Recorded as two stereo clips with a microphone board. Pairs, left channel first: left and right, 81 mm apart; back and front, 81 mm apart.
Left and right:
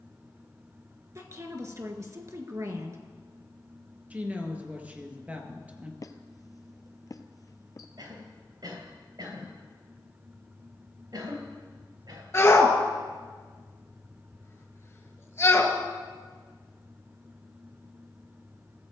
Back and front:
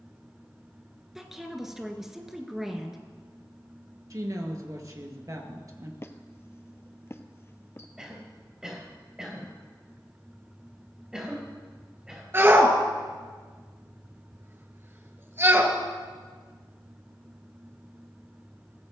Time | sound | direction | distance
1.1 | a woman speaking | 85° right | 1.6 m
4.1 | a woman speaking | 25° right | 1.8 m
6.0 | a squeak | 125° left | 0.7 m
8.0 | a cough | 80° right | 3.5 m
12.3 | a shout | 50° left | 1.7 m